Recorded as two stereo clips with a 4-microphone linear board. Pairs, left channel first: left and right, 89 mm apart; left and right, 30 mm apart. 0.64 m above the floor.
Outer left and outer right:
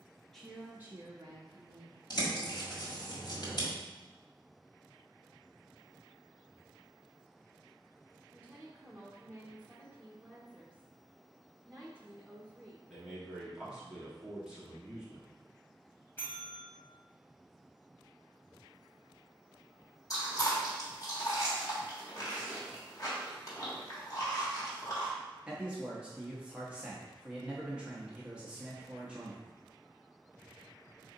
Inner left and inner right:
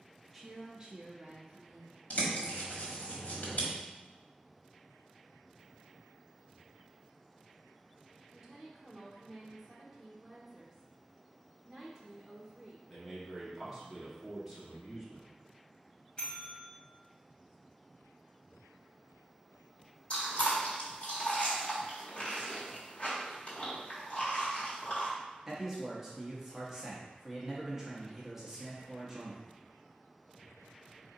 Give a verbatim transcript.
cheer on cheer, rag. Lieutenant Colonel commanding seventeen Lancers, nineteen oh three. They may very possibly afford some amusement. At these words, the youth's heart sank, for he had never been trained either as a smith or a joiner.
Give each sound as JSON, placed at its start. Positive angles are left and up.
{"t": 0.3, "sound": "a woman speaking", "side_deg": 5, "distance_m": 0.6}
{"t": 2.1, "sound": "a bird", "side_deg": 50, "distance_m": 1.5}
{"t": 8.3, "sound": "a woman speaking", "side_deg": -15, "distance_m": 0.8}
{"t": 12.9, "sound": "a man speaking", "side_deg": -10, "distance_m": 1.4}
{"t": 16.2, "sound": "a bell", "side_deg": 25, "distance_m": 1.4}
{"t": 20.1, "sound": "chewing", "side_deg": 40, "distance_m": 1.5}
{"t": 25.5, "sound": "a man speaking", "side_deg": -10, "distance_m": 0.8}